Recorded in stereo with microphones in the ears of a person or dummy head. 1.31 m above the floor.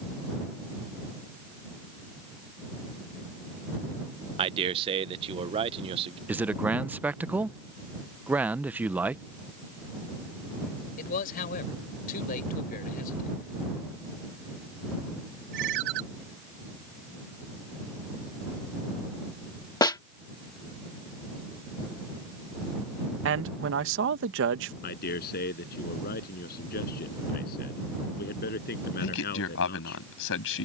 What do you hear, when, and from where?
4.4 s a man speaking: 30° right (ahead or behind)
6.3 s a man speaking: 10° right (ahead or behind)
11.0 s a man speaking: 50° left (ahead or behind)
15.5 s a ringtone: 65° right (ahead or behind)
19.8 s a snare drum: 20° left (ahead or behind)
23.2 s a man speaking: 65° right (ahead or behind)
24.8 s a man speaking: 55° left (ahead or behind)
29.0 s a man speaking: 75° left (ahead or behind)